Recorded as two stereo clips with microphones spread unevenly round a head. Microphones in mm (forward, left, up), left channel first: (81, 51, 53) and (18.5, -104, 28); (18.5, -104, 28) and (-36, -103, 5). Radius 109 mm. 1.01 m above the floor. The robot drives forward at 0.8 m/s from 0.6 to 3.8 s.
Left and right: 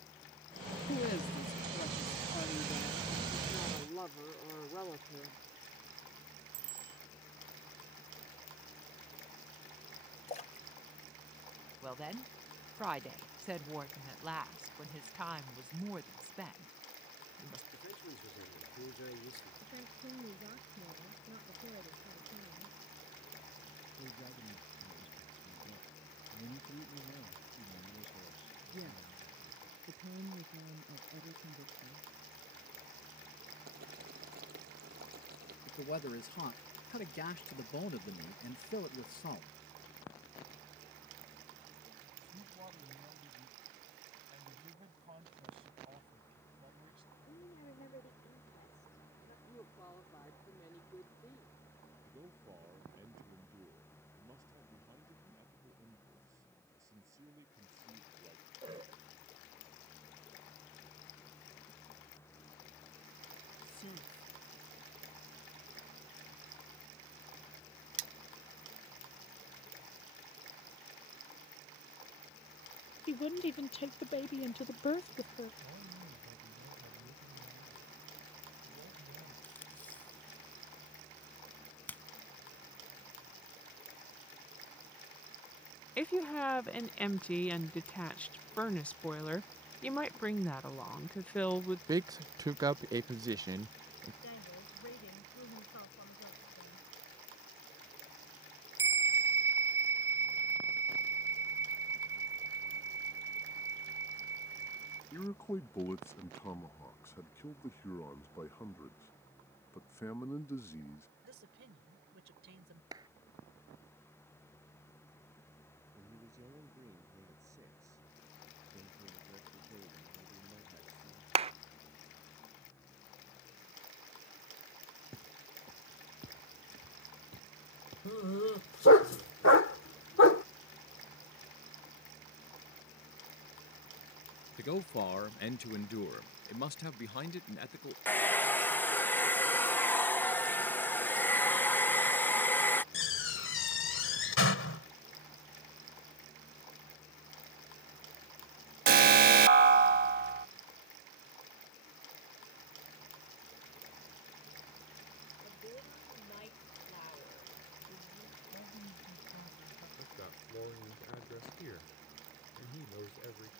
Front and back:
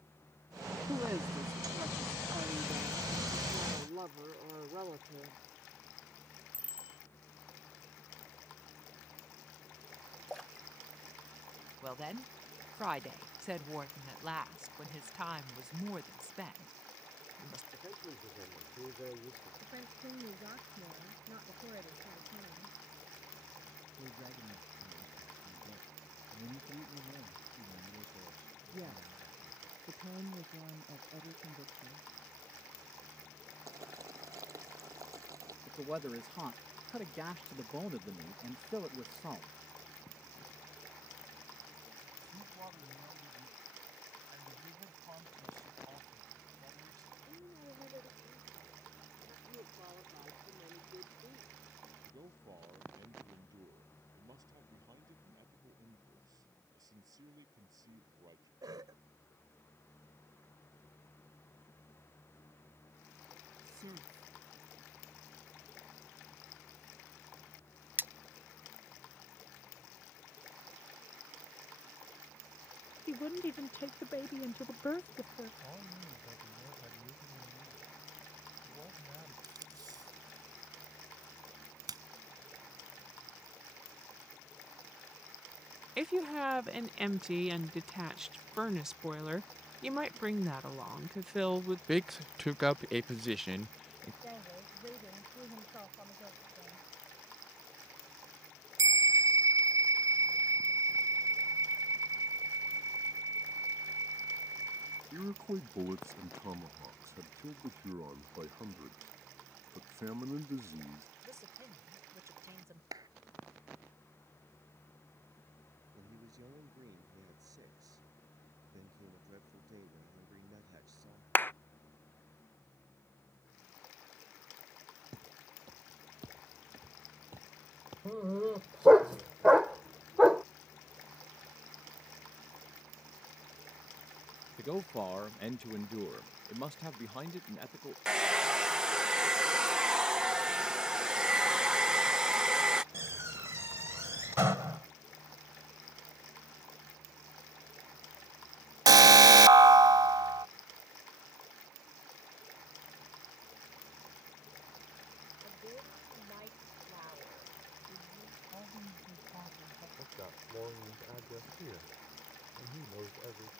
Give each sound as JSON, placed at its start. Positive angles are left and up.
{"t": 0.9, "sound": "a woman speaking", "azimuth_deg": 115}
{"t": 6.5, "sound": "a bicycle bell", "azimuth_deg": -115}
{"t": 10.3, "sound": "a splash", "azimuth_deg": 110}
{"t": 11.8, "sound": "a woman speaking", "azimuth_deg": 180}
{"t": 17.7, "sound": "a man speaking", "azimuth_deg": 85}
{"t": 19.6, "sound": "a woman speaking", "azimuth_deg": -175}
{"t": 24.0, "sound": "a man speaking", "azimuth_deg": 135}
{"t": 28.7, "sound": "a woman speaking", "azimuth_deg": -160}
{"t": 33.7, "sound": "boiling", "azimuth_deg": -160}
{"t": 35.7, "sound": "a man speaking", "azimuth_deg": 105}
{"t": 42.2, "sound": "a man speaking", "azimuth_deg": 180}
{"t": 47.3, "sound": "a woman speaking", "azimuth_deg": 125}
{"t": 49.5, "sound": "a woman speaking", "azimuth_deg": 145}
{"t": 52.0, "sound": "a man speaking", "azimuth_deg": 170}
{"t": 58.6, "sound": "a cough", "azimuth_deg": 175}
{"t": 63.6, "sound": "a woman speaking", "azimuth_deg": 135}
{"t": 68.0, "sound": "cutlery clinking", "azimuth_deg": -120}
{"t": 73.1, "sound": "a woman speaking", "azimuth_deg": 70}
{"t": 75.6, "sound": "a man speaking", "azimuth_deg": -100}
{"t": 79.4, "sound": "tape being pulled", "azimuth_deg": 150}
{"t": 86.0, "sound": "a woman speaking", "azimuth_deg": 160}
{"t": 91.9, "sound": "a man speaking", "azimuth_deg": -145}
{"t": 94.2, "sound": "a woman speaking", "azimuth_deg": 90}
{"t": 98.8, "sound": "a bell", "azimuth_deg": 170}
{"t": 105.1, "sound": "a man speaking", "azimuth_deg": 150}
{"t": 111.2, "sound": "a woman speaking", "azimuth_deg": -145}
{"t": 112.9, "sound": "a clap", "azimuth_deg": 175}
{"t": 115.9, "sound": "a man speaking", "azimuth_deg": 170}
{"t": 121.3, "sound": "a clap", "azimuth_deg": -70}
{"t": 125.1, "sound": "footsteps", "azimuth_deg": 175}
{"t": 128.1, "sound": "a dog barking", "azimuth_deg": 85}
{"t": 134.6, "sound": "a man speaking", "azimuth_deg": 95}
{"t": 138.1, "sound": "a hair dryer", "azimuth_deg": 150}
{"t": 142.9, "sound": "a door slam", "azimuth_deg": 100}
{"t": 148.9, "sound": "an alarm", "azimuth_deg": -165}
{"t": 155.4, "sound": "a woman speaking", "azimuth_deg": 130}
{"t": 158.5, "sound": "a woman speaking", "azimuth_deg": 110}
{"t": 160.0, "sound": "a man speaking", "azimuth_deg": 110}